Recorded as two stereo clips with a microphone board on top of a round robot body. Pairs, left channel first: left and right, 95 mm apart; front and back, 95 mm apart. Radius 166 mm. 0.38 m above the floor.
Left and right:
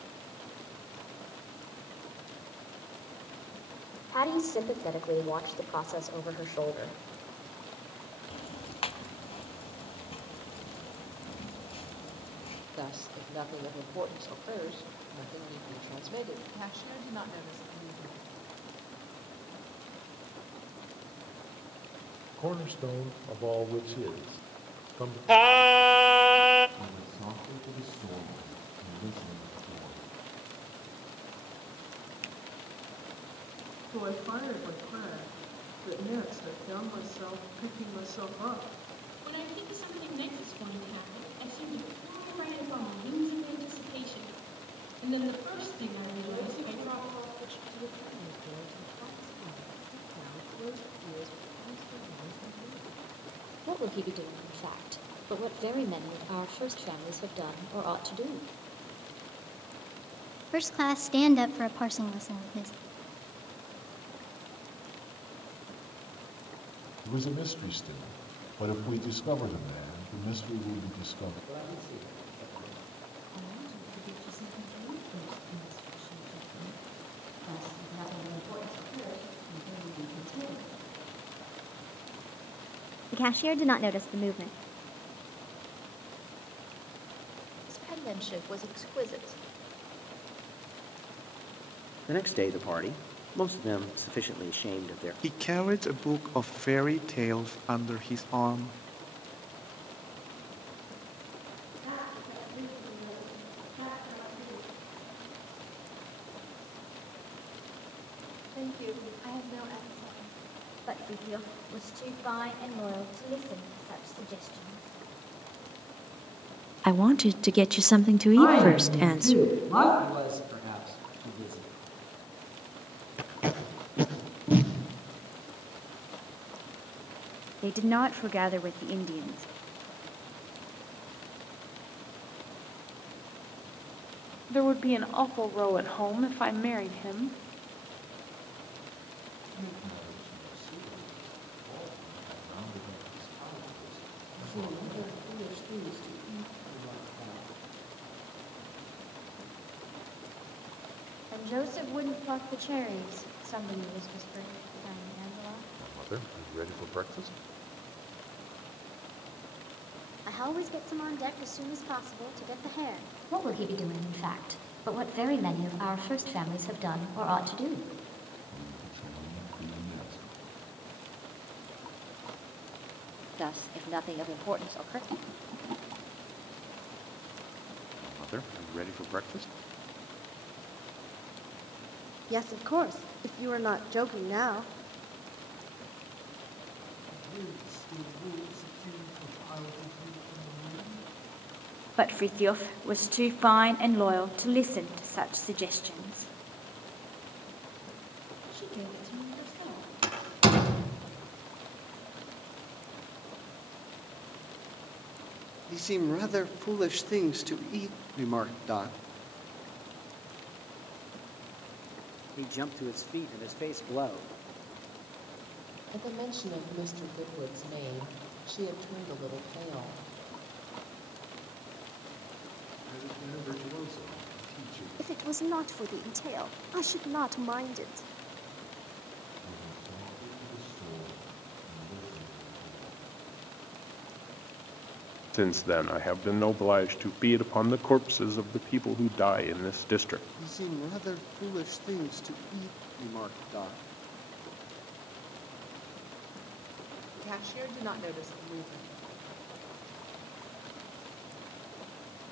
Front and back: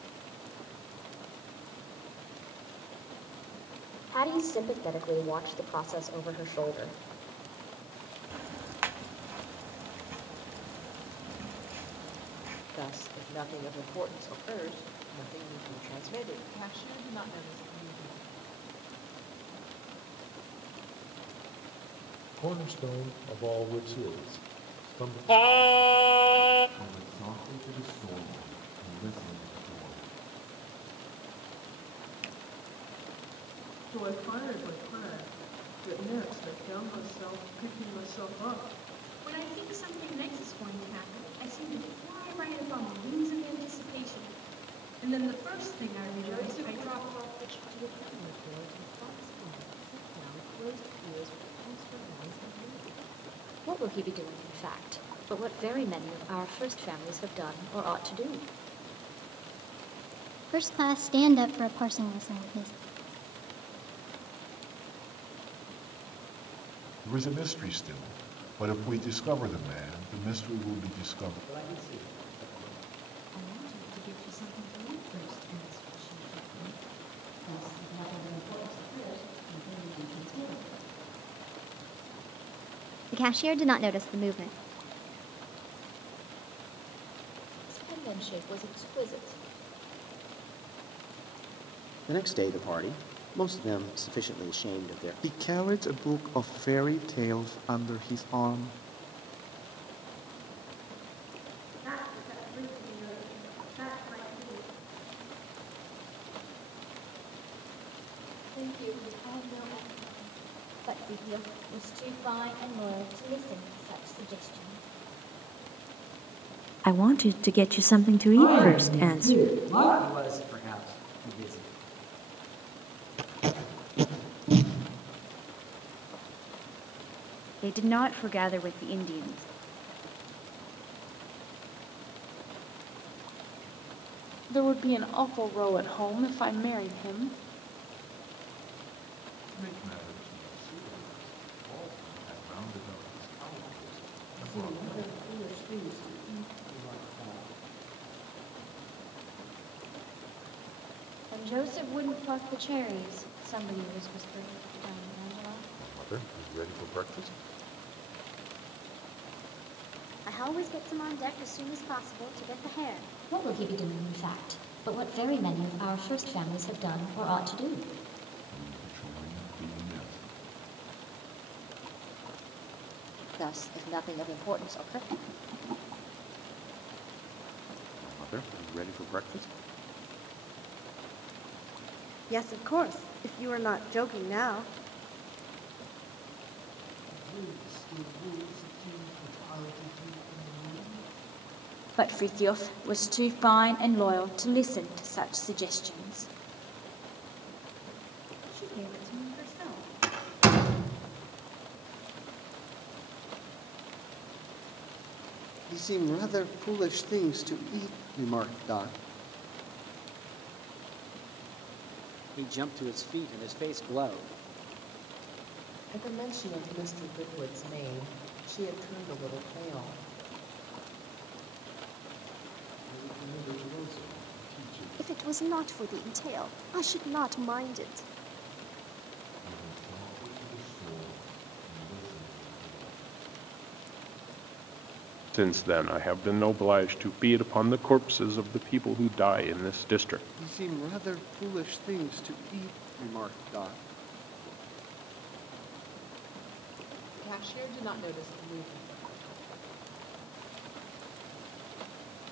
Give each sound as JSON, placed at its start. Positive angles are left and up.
{"t": 4.1, "sound": "a woman speaking", "azimuth_deg": 45, "distance_m": 2.5}
{"t": 8.3, "sound": "ticking", "azimuth_deg": 115, "distance_m": 1.2}
{"t": 12.8, "sound": "a woman speaking", "azimuth_deg": -60, "distance_m": 2.5}
{"t": 16.5, "sound": "a woman speaking", "azimuth_deg": -40, "distance_m": 3.5}
{"t": 22.4, "sound": "a man speaking", "azimuth_deg": -15, "distance_m": 2.5}
{"t": 25.3, "sound": "singing", "azimuth_deg": -5, "distance_m": 0.9}
{"t": 26.8, "sound": "a man speaking", "azimuth_deg": -50, "distance_m": 4.5}
{"t": 32.2, "sound": "a finger snap", "azimuth_deg": -125, "distance_m": 1.2}
{"t": 33.9, "sound": "a woman speaking", "azimuth_deg": -40, "distance_m": 5.0}
{"t": 39.2, "sound": "a woman speaking", "azimuth_deg": -120, "distance_m": 8.0}
{"t": 46.1, "sound": "a woman speaking", "azimuth_deg": -80, "distance_m": 7.0}
{"t": 47.7, "sound": "a woman speaking", "azimuth_deg": -135, "distance_m": 5.0}
{"t": 53.7, "sound": "a woman speaking", "azimuth_deg": -105, "distance_m": 2.0}
{"t": 60.5, "sound": "a woman speaking", "azimuth_deg": 180, "distance_m": 1.2}
{"t": 67.0, "sound": "a man speaking", "azimuth_deg": 100, "distance_m": 1.8}
{"t": 71.5, "sound": "a man speaking", "azimuth_deg": -55, "distance_m": 8.0}
{"t": 73.3, "sound": "a woman speaking", "azimuth_deg": -85, "distance_m": 5.5}
{"t": 77.5, "sound": "a woman speaking", "azimuth_deg": -30, "distance_m": 7.5}
{"t": 83.1, "sound": "a woman speaking", "azimuth_deg": 120, "distance_m": 0.8}
{"t": 87.7, "sound": "a woman speaking", "azimuth_deg": 10, "distance_m": 2.0}
{"t": 92.1, "sound": "a man speaking", "azimuth_deg": 25, "distance_m": 1.2}
{"t": 95.2, "sound": "a man speaking", "azimuth_deg": 10, "distance_m": 1.0}
{"t": 101.8, "sound": "a woman speaking", "azimuth_deg": -100, "distance_m": 9.0}
{"t": 108.5, "sound": "a woman speaking", "azimuth_deg": -25, "distance_m": 4.0}
{"t": 110.9, "sound": "a woman speaking", "azimuth_deg": 180, "distance_m": 2.5}
{"t": 116.8, "sound": "a woman speaking", "azimuth_deg": -15, "distance_m": 0.9}
{"t": 118.4, "sound": "a woman speaking", "azimuth_deg": 10, "distance_m": 8.0}
{"t": 120.0, "sound": "a man speaking", "azimuth_deg": -60, "distance_m": 6.0}
{"t": 123.2, "sound": "tape being pulled", "azimuth_deg": -160, "distance_m": 2.5}
{"t": 127.6, "sound": "a woman speaking", "azimuth_deg": -50, "distance_m": 1.1}
{"t": 134.5, "sound": "a woman speaking", "azimuth_deg": 20, "distance_m": 1.5}
{"t": 139.5, "sound": "a man speaking", "azimuth_deg": -75, "distance_m": 5.5}
{"t": 144.3, "sound": "a man speaking", "azimuth_deg": -65, "distance_m": 8.5}
{"t": 151.3, "sound": "a woman speaking", "azimuth_deg": -150, "distance_m": 3.0}
{"t": 155.8, "sound": "a man speaking", "azimuth_deg": -45, "distance_m": 1.8}
{"t": 160.3, "sound": "a woman speaking", "azimuth_deg": -45, "distance_m": 2.0}
{"t": 163.3, "sound": "a woman speaking", "azimuth_deg": -20, "distance_m": 3.5}
{"t": 168.5, "sound": "a man speaking", "azimuth_deg": -105, "distance_m": 6.5}
{"t": 173.4, "sound": "a woman speaking", "azimuth_deg": -20, "distance_m": 1.4}
{"t": 175.1, "sound": "a rattle", "azimuth_deg": -135, "distance_m": 1.6}
{"t": 178.0, "sound": "a man speaking", "azimuth_deg": 5, "distance_m": 1.3}
{"t": 182.3, "sound": "a woman speaking", "azimuth_deg": -55, "distance_m": 1.4}
{"t": 187.1, "sound": "a man speaking", "azimuth_deg": 35, "distance_m": 3.0}
{"t": 192.0, "sound": "a woman speaking", "azimuth_deg": -25, "distance_m": 1.6}
{"t": 198.5, "sound": "a woman speaking", "azimuth_deg": -110, "distance_m": 8.5}
{"t": 200.0, "sound": "a door slam", "azimuth_deg": -115, "distance_m": 4.5}
{"t": 205.7, "sound": "a man speaking", "azimuth_deg": -5, "distance_m": 1.7}
{"t": 212.4, "sound": "a man speaking", "azimuth_deg": 140, "distance_m": 1.1}
{"t": 215.9, "sound": "a woman speaking", "azimuth_deg": -55, "distance_m": 3.0}
{"t": 222.9, "sound": "a man speaking", "azimuth_deg": 10, "distance_m": 4.5}
{"t": 225.0, "sound": "a woman speaking", "azimuth_deg": -140, "distance_m": 1.0}
{"t": 229.4, "sound": "a man speaking", "azimuth_deg": -90, "distance_m": 9.0}
{"t": 235.3, "sound": "a man speaking", "azimuth_deg": 130, "distance_m": 0.9}
{"t": 240.4, "sound": "a man speaking", "azimuth_deg": 110, "distance_m": 1.4}
{"t": 247.2, "sound": "a woman speaking", "azimuth_deg": -35, "distance_m": 2.5}